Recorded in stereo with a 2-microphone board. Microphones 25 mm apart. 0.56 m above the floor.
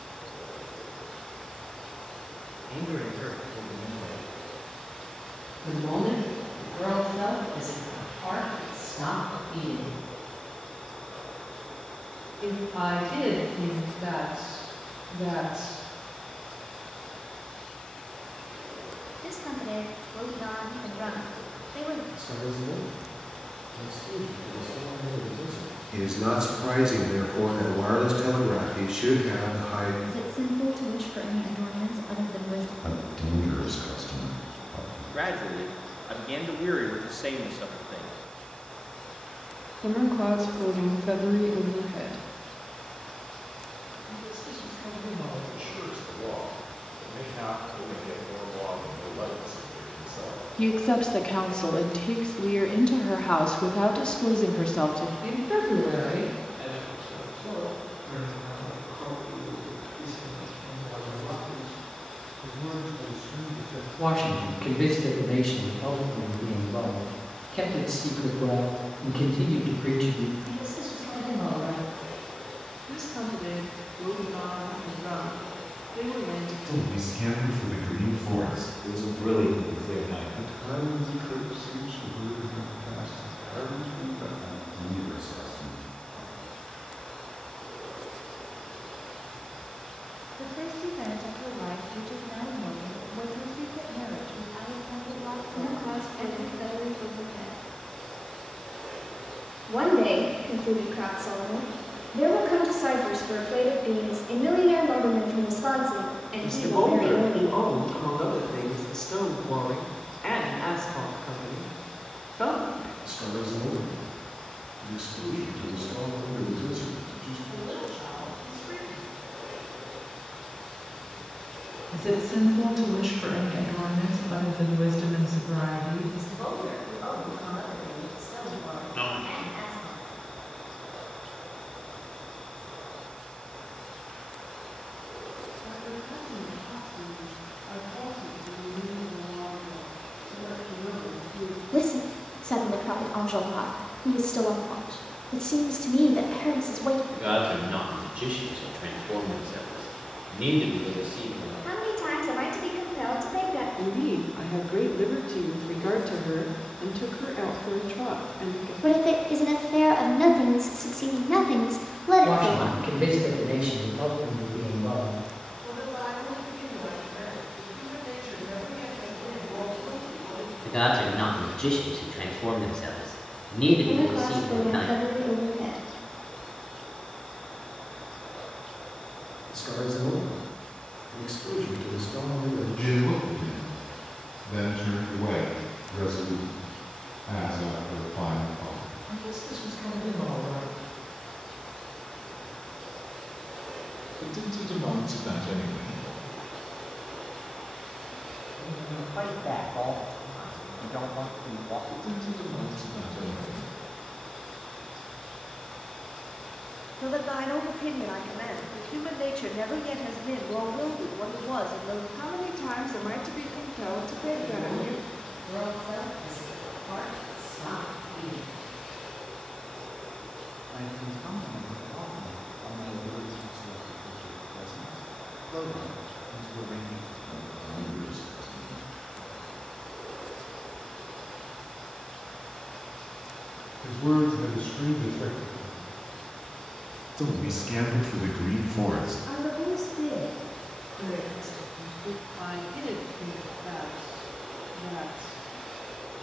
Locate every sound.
2.7 s a man speaking: 45° right (ahead or behind), 1.6 m
5.6 s a woman speaking: 5° left (ahead or behind), 3 m
12.4 s a woman speaking: 30° right (ahead or behind), 2 m
19.2 s a woman speaking: 5° right (ahead or behind), 0.9 m
22.1 s a man speaking: 45° right (ahead or behind), 1.3 m
25.9 s a man speaking: 25° right (ahead or behind), 1.3 m
30.0 s a woman speaking: centre (ahead or behind), 0.9 m
32.8 s a man speaking: 5° left (ahead or behind), 1.4 m
35.1 s a man speaking: centre (ahead or behind), 0.7 m
39.8 s a woman speaking: 10° right (ahead or behind), 0.8 m
44.0 s a man speaking: 55° right (ahead or behind), 3 m
45.5 s a man speaking: 60° right (ahead or behind), 1.7 m
50.6 s a woman speaking: 40° left (ahead or behind), 0.7 m
55.2 s a woman speaking: 60° right (ahead or behind), 1.5 m
56.6 s a man speaking: 65° right (ahead or behind), 3.5 m
62.4 s a man speaking: 5° right (ahead or behind), 1.3 m
64.0 s a man speaking: 10° left (ahead or behind), 1.7 m
70.4 s a man speaking: 55° right (ahead or behind), 3.5 m
72.9 s a woman speaking: 5° right (ahead or behind), 1.2 m
76.7 s a man speaking: 45° right (ahead or behind), 3 m
78.8 s a man speaking: 5° left (ahead or behind), 1.8 m
80.3 s a man speaking: 45° right (ahead or behind), 1.9 m
84.4 s a man speaking: 45° right (ahead or behind), 3 m
90.4 s a woman speaking: 15° right (ahead or behind), 1.0 m
95.5 s a woman speaking: 35° right (ahead or behind), 1.8 m
99.7 s a woman speaking: 15° right (ahead or behind), 1.5 m
106.4 s a woman speaking: 15° left (ahead or behind), 1.0 m
113.0 s a man speaking: 50° right (ahead or behind), 2.5 m
117.5 s a woman speaking: 65° right (ahead or behind), 2.5 m
121.9 s a woman speaking: 15° right (ahead or behind), 2.5 m
126.1 s a woman speaking: 20° right (ahead or behind), 2.5 m
128.9 s a man speaking: 50° left (ahead or behind), 1.1 m
135.6 s a woman speaking: 70° right (ahead or behind), 3 m
141.7 s a woman speaking: 35° left (ahead or behind), 0.8 m
147.1 s a man speaking: 65° right (ahead or behind), 1.5 m
151.6 s a woman speaking: 15° left (ahead or behind), 1.5 m
153.8 s a woman speaking: 45° left (ahead or behind), 1.0 m
158.8 s a woman speaking: 15° left (ahead or behind), 0.8 m
162.2 s a man speaking: 55° right (ahead or behind), 1.8 m
165.6 s a woman speaking: 30° right (ahead or behind), 3 m
170.7 s a man speaking: 30° left (ahead or behind), 1.2 m
173.9 s a woman speaking: 25° right (ahead or behind), 1.7 m
179.5 s a man speaking: 15° left (ahead or behind), 1.9 m
182.8 s a man speaking: 45° left (ahead or behind), 2 m
189.1 s a man speaking: 20° right (ahead or behind), 1.8 m
194.2 s a man speaking: centre (ahead or behind), 1.8 m
198.6 s a man speaking: 40° left (ahead or behind), 1.1 m
201.9 s a man speaking: 10° left (ahead or behind), 1.2 m
207.0 s a woman speaking: 35° left (ahead or behind), 0.8 m
212.2 s a woman speaking: 35° left (ahead or behind), 0.9 m
214.4 s a woman speaking: 10° right (ahead or behind), 1.9 m
220.7 s a man speaking: 40° right (ahead or behind), 1.3 m
227.2 s a man speaking: 5° right (ahead or behind), 3.5 m
233.8 s a man speaking: 45° left (ahead or behind), 1.7 m
237.2 s a man speaking: 20° right (ahead or behind), 1.1 m
239.3 s a woman speaking: 5° left (ahead or behind), 1.6 m
242.0 s a woman speaking: 55° right (ahead or behind), 1.2 m